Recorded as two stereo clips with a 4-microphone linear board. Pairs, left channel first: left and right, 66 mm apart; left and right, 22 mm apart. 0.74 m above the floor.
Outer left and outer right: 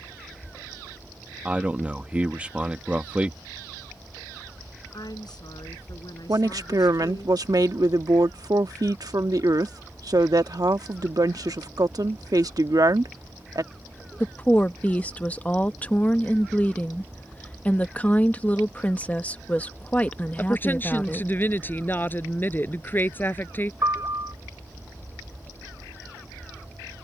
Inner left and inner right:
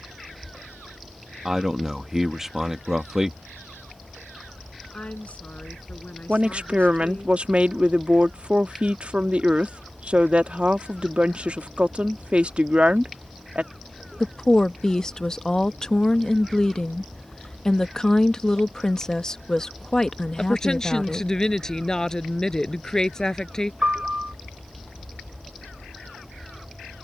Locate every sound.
1.4 s a man speaking: 20° right (ahead or behind)
4.9 s a woman speaking: 75° left (ahead or behind)
6.3 s a woman speaking: 60° right (ahead or behind)
14.2 s a woman speaking: 20° left (ahead or behind)
20.4 s a woman speaking: 30° left (ahead or behind)
23.8 s a piano: 50° right (ahead or behind)